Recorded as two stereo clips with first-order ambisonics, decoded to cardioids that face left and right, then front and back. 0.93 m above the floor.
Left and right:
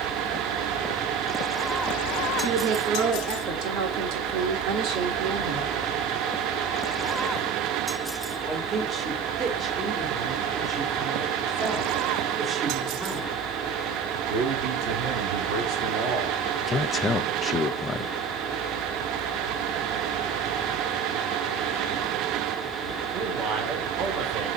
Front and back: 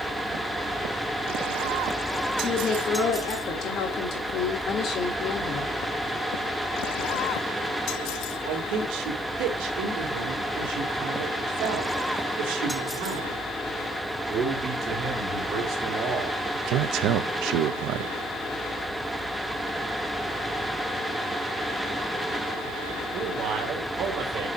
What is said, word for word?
He would make heroic effort to help him to clean unashamedly in him. I think she'd pitch into him if she found it herself, if she was time. Woe be to him who breaks the law. Can't tell, she replied. Meanwhile, Overhead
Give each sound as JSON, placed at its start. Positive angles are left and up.
{"t": 2.4, "sound": "a woman speaking", "azimuth_deg": -50, "distance_m": 3.0}
{"t": 8.4, "sound": "a woman speaking", "azimuth_deg": -160, "distance_m": 3.0}
{"t": 14.3, "sound": "a man speaking", "azimuth_deg": -120, "distance_m": 3.0}
{"t": 16.6, "sound": "a man speaking", "azimuth_deg": 160, "distance_m": 0.7}
{"t": 23.1, "sound": "a man speaking", "azimuth_deg": -130, "distance_m": 3.0}